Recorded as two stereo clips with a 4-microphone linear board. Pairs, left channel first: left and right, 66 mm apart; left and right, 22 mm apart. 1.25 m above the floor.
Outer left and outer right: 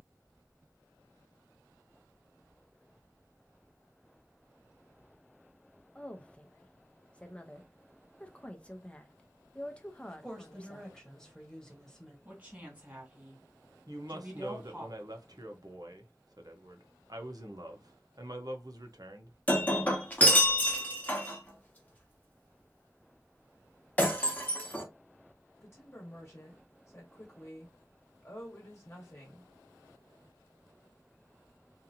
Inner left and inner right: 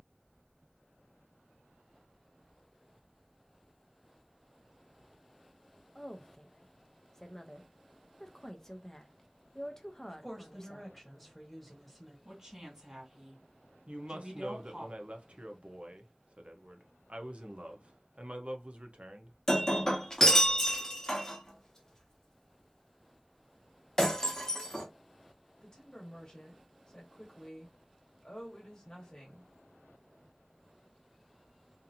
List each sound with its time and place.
6.0 s a woman speaking: 15° left (ahead or behind), 0.5 m
10.1 s a woman speaking: centre (ahead or behind), 1.2 m
12.2 s a woman speaking: 25° right (ahead or behind), 1.7 m
13.9 s a woman speaking: 65° right (ahead or behind), 0.7 m
19.5 s breaking glass: 25° left (ahead or behind), 0.9 m
25.6 s a woman speaking: 40° left (ahead or behind), 1.0 m